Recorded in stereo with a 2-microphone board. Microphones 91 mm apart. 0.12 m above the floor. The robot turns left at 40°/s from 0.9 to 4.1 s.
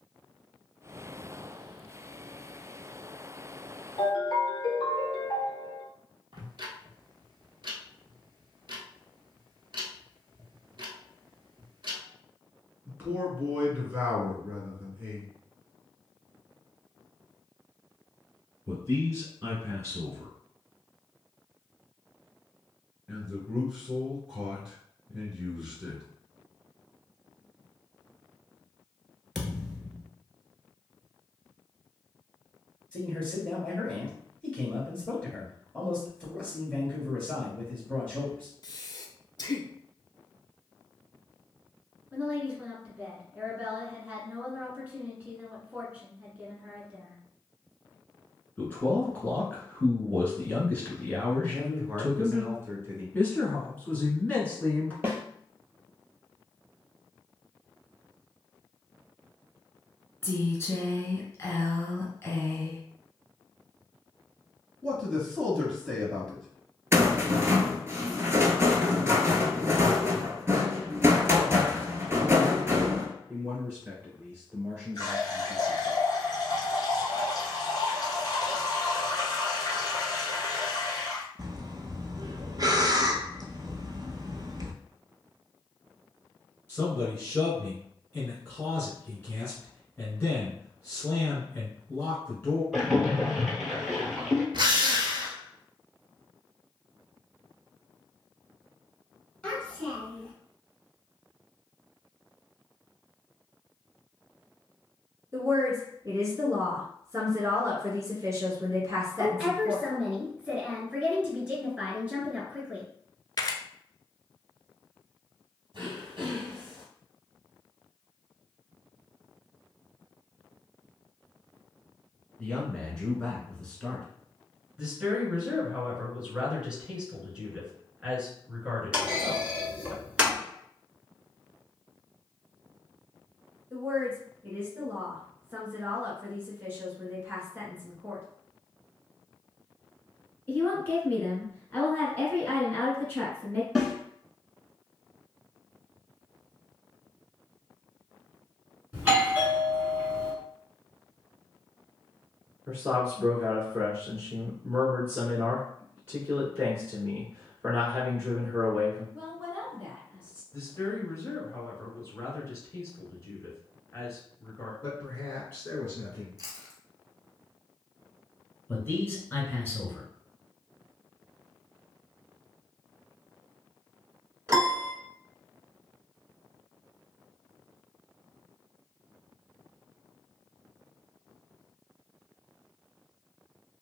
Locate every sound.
4.0 s a ringtone: 50° left (ahead or behind), 1.2 m; by 5.8 s 45° left (ahead or behind), 1.2 m
6.3 s ticking: 55° right (ahead or behind), 0.8 m
12.8 s a man speaking: 20° right (ahead or behind), 1.4 m
18.7 s a man speaking: 30° right (ahead or behind), 1.9 m
23.1 s a man speaking: 5° right (ahead or behind), 1.7 m
29.4 s a thud: 5° right (ahead or behind), 1.0 m
32.9 s a man speaking: 15° left (ahead or behind), 1.9 m
38.6 s breathing: 45° left (ahead or behind), 0.5 m
42.1 s a woman speaking: 15° right (ahead or behind), 1.2 m
48.6 s a man speaking: 15° left (ahead or behind), 1.2 m
51.4 s a man speaking: 25° right (ahead or behind), 1.3 m
53.1 s a woman speaking: 20° left (ahead or behind), 1.2 m
55.0 s a snare drum: 25° right (ahead or behind), 0.8 m
60.2 s a woman speaking: 30° left (ahead or behind), 1.2 m
64.8 s a man speaking: centre (ahead or behind), 1.3 m
66.9 s a rattle: 30° right (ahead or behind), 0.8 m
73.3 s a man speaking: 20° right (ahead or behind), 1.7 m
75.0 s a running tap: 40° left (ahead or behind), 1.5 m
81.4 s breathing: 45° right (ahead or behind), 0.6 m
86.7 s a man speaking: 25° left (ahead or behind), 1.5 m
92.7 s a splash: centre (ahead or behind), 1.0 m
94.5 s a drill: 60° right (ahead or behind), 0.8 m
99.4 s a child speaking: 15° left (ahead or behind), 1.9 m
105.3 s a woman speaking: 35° right (ahead or behind), 1.3 m
109.2 s a woman speaking: 15° right (ahead or behind), 2.0 m
113.4 s a camera shutter: 45° left (ahead or behind), 0.5 m
115.7 s throat clearing: 60° right (ahead or behind), 1.5 m
122.4 s a man speaking: 10° left (ahead or behind), 1.2 m
124.8 s a woman speaking: 10° right (ahead or behind), 1.6 m
128.9 s a clunk: 15° right (ahead or behind), 1.2 m
133.7 s a woman speaking: 20° right (ahead or behind), 1.3 m
140.5 s a woman speaking: 20° left (ahead or behind), 1.6 m
143.8 s a snare drum: centre (ahead or behind), 1.1 m
148.9 s a doorbell: 20° right (ahead or behind), 1.5 m
152.7 s a man speaking: 25° right (ahead or behind), 1.8 m
159.1 s a woman speaking: 15° right (ahead or behind), 1.5 m
160.5 s a woman speaking: 30° left (ahead or behind), 1.5 m
164.8 s a man speaking: 25° left (ahead or behind), 1.1 m
166.4 s chewing: 45° right (ahead or behind), 1.1 m
168.7 s a man speaking: 20° left (ahead or behind), 1.2 m
174.5 s a piano: 30° right (ahead or behind), 1.9 m